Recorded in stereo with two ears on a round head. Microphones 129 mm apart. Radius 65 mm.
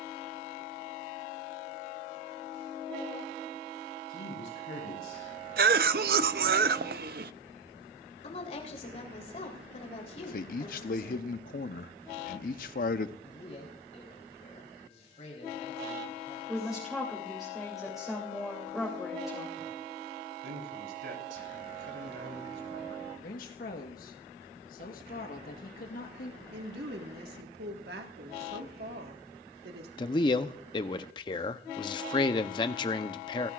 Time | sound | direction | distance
4.1 | a man speaking | 75° left (ahead or behind) | 3 m
5.6 | a cough | 65° right (ahead or behind) | 0.6 m
8.2 | a woman speaking | 45° left (ahead or behind) | 3.5 m
10.2 | a man speaking | 60° left (ahead or behind) | 0.8 m
13.2 | a man speaking | 45° left (ahead or behind) | 4 m
16.5 | a woman speaking | centre (ahead or behind) | 3 m
20.4 | a man speaking | 85° right | 3.5 m
23.2 | a woman speaking | 70° left (ahead or behind) | 1.3 m
26.5 | a woman speaking | 75° right (ahead or behind) | 1.6 m
30.0 | a man speaking | 30° left (ahead or behind) | 0.7 m